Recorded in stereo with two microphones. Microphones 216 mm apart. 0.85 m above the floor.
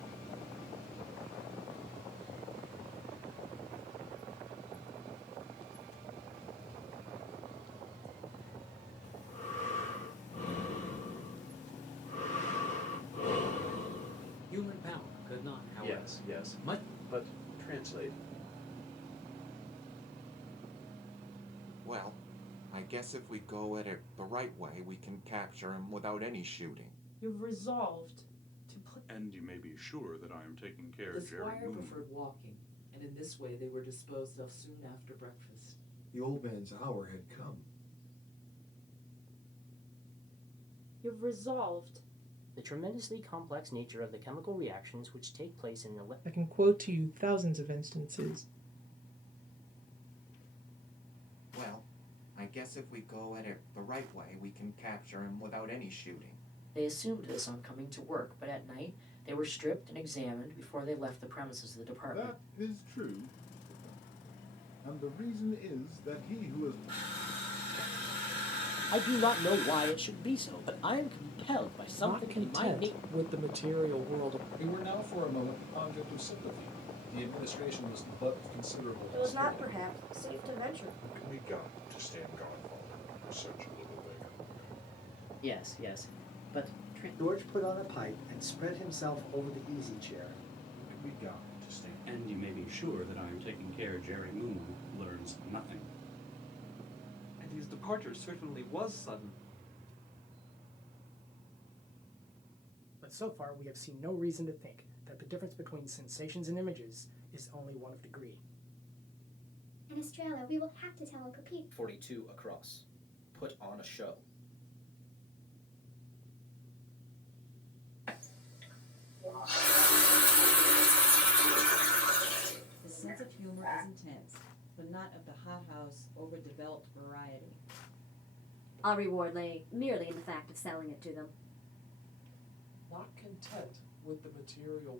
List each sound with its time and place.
9.0 s breathing: 35° left (ahead or behind), 0.9 m
14.5 s a man speaking: 15° left (ahead or behind), 1.0 m
15.8 s a man speaking: 15° left (ahead or behind), 1.7 m
21.9 s a man speaking: 30° right (ahead or behind), 0.6 m
27.2 s a woman speaking: 30° left (ahead or behind), 1.3 m
29.1 s a man speaking: centre (ahead or behind), 0.7 m
31.0 s a woman speaking: 40° left (ahead or behind), 2.5 m
36.1 s a man speaking: 40° left (ahead or behind), 1.5 m
41.0 s a woman speaking: 20° right (ahead or behind), 1.7 m
42.6 s a man speaking: 20° right (ahead or behind), 0.7 m
46.2 s a woman speaking: 45° right (ahead or behind), 0.6 m
51.5 s a man speaking: 45° left (ahead or behind), 1.3 m
56.8 s a man speaking: centre (ahead or behind), 1.9 m
62.1 s a man speaking: 45° left (ahead or behind), 0.6 m
66.9 s crushing: 25° left (ahead or behind), 1.6 m
68.9 s a man speaking: 25° left (ahead or behind), 0.6 m
72.0 s a woman speaking: 30° right (ahead or behind), 0.5 m
74.6 s a man speaking: 35° left (ahead or behind), 2.5 m
79.1 s a woman speaking: 20° right (ahead or behind), 1.0 m
81.0 s a man speaking: 15° left (ahead or behind), 1.9 m
85.4 s a man speaking: 45° left (ahead or behind), 1.2 m
87.2 s a man speaking: 20° left (ahead or behind), 1.6 m
90.8 s a man speaking: 45° left (ahead or behind), 1.6 m
92.1 s a man speaking: 35° right (ahead or behind), 1.0 m
97.4 s a man speaking: 5° left (ahead or behind), 1.1 m
103.0 s a man speaking: 15° right (ahead or behind), 0.8 m
109.9 s a woman speaking: 45° left (ahead or behind), 2 m
111.7 s a man speaking: 5° left (ahead or behind), 1.6 m
118.1 s a running tap: 10° left (ahead or behind), 1.8 m
122.8 s a woman speaking: 50° left (ahead or behind), 1.0 m
128.8 s a woman speaking: 10° left (ahead or behind), 0.9 m
132.8 s a woman speaking: 35° left (ahead or behind), 2.5 m